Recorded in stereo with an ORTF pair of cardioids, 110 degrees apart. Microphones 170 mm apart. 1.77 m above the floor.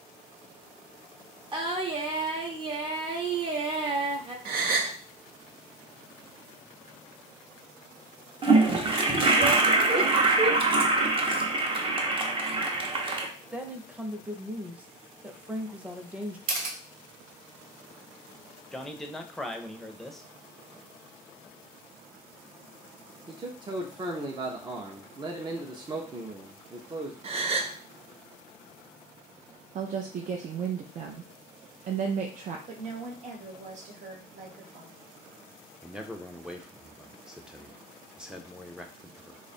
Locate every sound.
1.5 s singing: 30° right, 0.9 m
4.5 s a gasp: 65° right, 0.7 m
8.4 s a toilet flushing: 35° right, 0.8 m
13.5 s a woman speaking: 10° right, 0.8 m
16.5 s a camera shutter: 65° right, 1.0 m
18.7 s a man speaking: straight ahead, 0.6 m
23.3 s a man speaking: 30° right, 0.7 m
27.2 s a gasp: 40° right, 0.6 m
29.8 s a woman speaking: 55° right, 0.6 m
32.7 s a woman speaking: 50° right, 1.2 m
35.8 s a man speaking: 5° right, 0.5 m